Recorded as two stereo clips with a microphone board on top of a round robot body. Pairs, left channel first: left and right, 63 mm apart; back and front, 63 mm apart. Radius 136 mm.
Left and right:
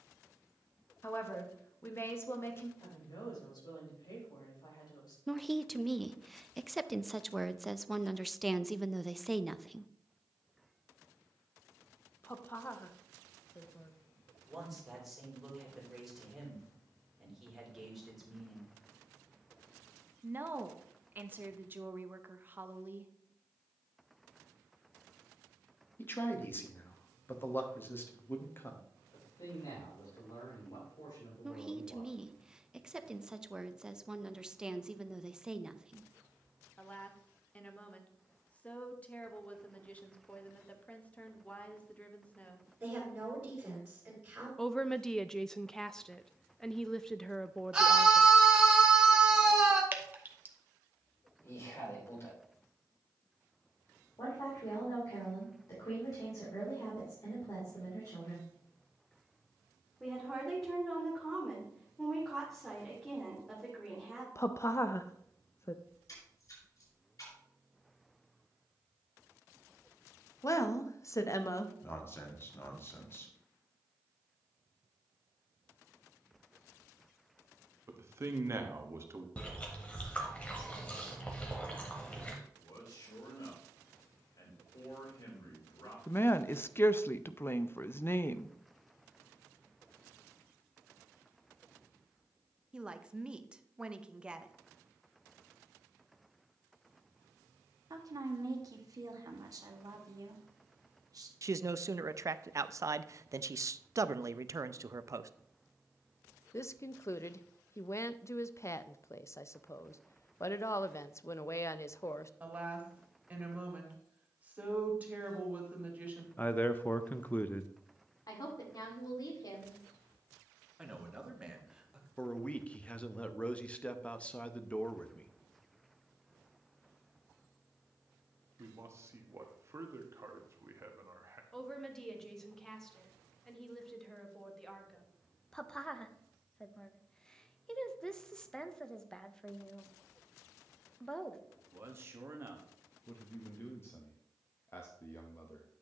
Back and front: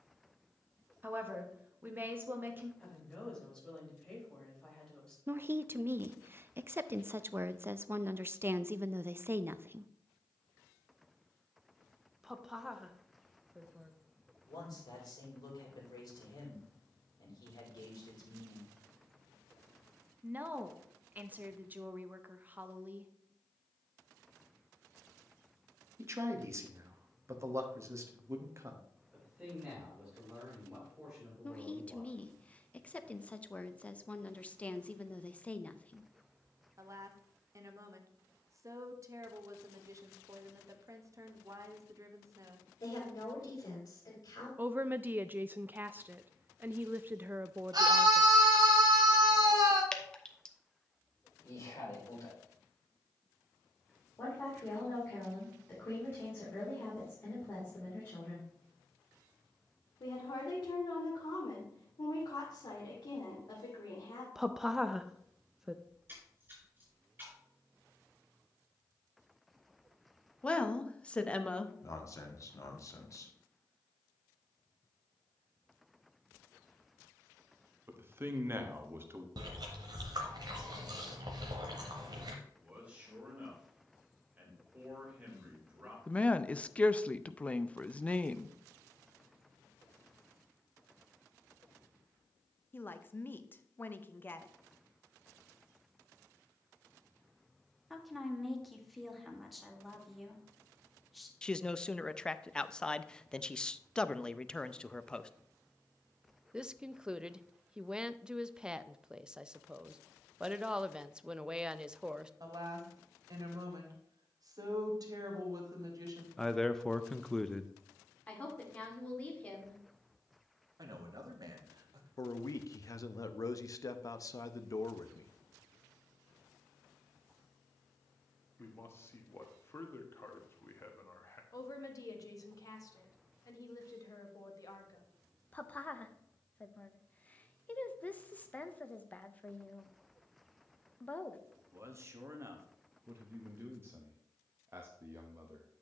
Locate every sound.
1.0 s a woman speaking: 50° left, 1.5 m
2.8 s a woman speaking: 100° left, 3.5 m
5.3 s a woman speaking: straight ahead, 0.6 m
12.2 s a woman speaking: 75° left, 1.0 m
14.5 s a man speaking: 175° right, 3.5 m
20.2 s a woman speaking: 50° right, 0.9 m
26.0 s a man speaking: 40° left, 1.3 m
29.1 s a man speaking: 80° left, 4.5 m
31.4 s a woman speaking: 150° right, 0.8 m
36.8 s a woman speaking: 25° left, 1.3 m
42.8 s a woman speaking: 165° right, 3.5 m
44.6 s a woman speaking: 15° left, 0.5 m
47.7 s a scream: 20° right, 1.3 m
49.9 s dripping: 115° right, 1.2 m
51.4 s a man speaking: 140° left, 3.5 m
54.2 s a woman speaking: 120° left, 3 m
60.0 s a woman speaking: 175° left, 2.5 m
64.3 s a woman speaking: 80° left, 0.5 m
65.8 s a splash: 60° left, 4.5 m
70.4 s a woman speaking: 110° left, 0.9 m
71.8 s a man speaking: 140° left, 1.5 m
77.9 s a man speaking: 50° right, 1.3 m
79.4 s chewing: 20° left, 0.8 m
82.4 s a man speaking: 70° left, 3.5 m
86.1 s a woman speaking: 120° left, 0.6 m
92.7 s a woman speaking: 155° right, 0.8 m
97.9 s a woman speaking: 90° right, 1.8 m
101.4 s a man speaking: 105° right, 0.5 m
106.5 s a woman speaking: 70° left, 0.5 m
112.4 s a woman speaking: 25° right, 2 m
116.4 s a man speaking: 105° left, 0.6 m
118.3 s a woman speaking: 110° left, 2.5 m
120.8 s a man speaking: 15° right, 1.5 m
122.2 s a man speaking: 160° left, 0.8 m
128.6 s a man speaking: 130° right, 1.4 m
131.5 s a woman speaking: 170° left, 1.6 m
135.5 s a woman speaking: 155° left, 0.9 m
141.6 s a man speaking: 45° right, 1.4 m
143.1 s a man speaking: 45° left, 1.0 m